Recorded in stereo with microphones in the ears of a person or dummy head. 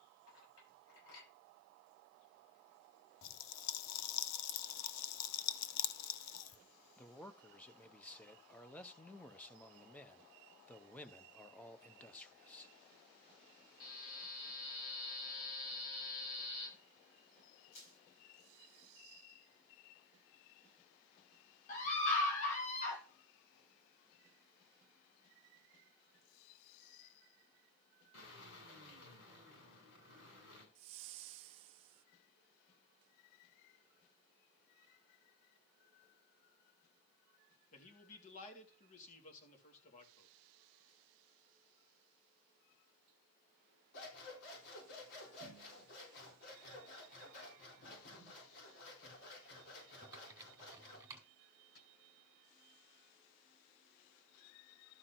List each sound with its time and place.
0.3 s a clink: 85° left, 9 m
3.2 s a pop: 80° left, 0.8 m
7.0 s a man speaking: 10° left (ahead or behind), 1.0 m
13.8 s a buzzer: 90° left, 7.5 m
17.7 s crushing: 80° left, 7.5 m
21.7 s a scream: 45° left (ahead or behind), 1.6 m
28.1 s a drill: 70° left (ahead or behind), 7.5 m
30.8 s a whoosh: 30° right (ahead or behind), 0.5 m
37.7 s a man speaking: 40° left (ahead or behind), 2.5 m
43.9 s scissors: 65° left (ahead or behind), 5.5 m
50.0 s typing on a keyboard: 15° right (ahead or behind), 2.5 m
51.8 s tapping: 80° left, 10 m